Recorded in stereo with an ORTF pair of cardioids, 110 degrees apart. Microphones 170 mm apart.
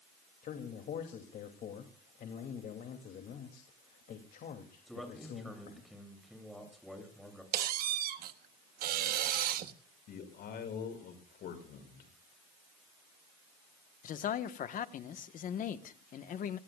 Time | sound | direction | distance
0.4 | a man speaking | 60° left | 3 m
4.9 | a man speaking | straight ahead | 8.5 m
7.5 | a squeak | 65° right | 1.5 m
10.1 | a man speaking | 65° left | 6.5 m
14.0 | a man speaking | 55° left | 1.3 m